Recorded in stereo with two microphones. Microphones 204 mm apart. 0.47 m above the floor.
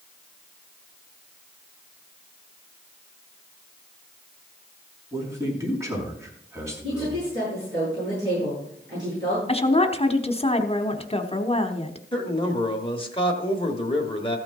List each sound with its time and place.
5.1 s a man speaking: 15° right (ahead or behind), 4.5 m
6.8 s a woman speaking: 55° right (ahead or behind), 8 m
9.5 s a woman speaking: 30° left (ahead or behind), 1.0 m
12.1 s a man speaking: 25° left (ahead or behind), 1.3 m